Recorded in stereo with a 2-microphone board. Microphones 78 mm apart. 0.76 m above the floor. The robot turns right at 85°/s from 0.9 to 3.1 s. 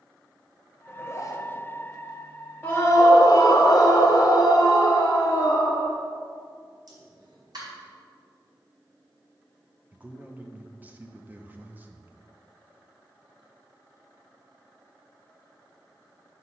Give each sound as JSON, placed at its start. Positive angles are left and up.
{"t": 0.9, "sound": "a zipper", "azimuth_deg": 30, "distance_m": 0.8}
{"t": 2.6, "sound": "a scream", "azimuth_deg": 35, "distance_m": 1.0}
{"t": 6.9, "sound": "a pop", "side_deg": -60, "distance_m": 2.0}
{"t": 9.9, "sound": "a man speaking", "side_deg": -20, "distance_m": 0.7}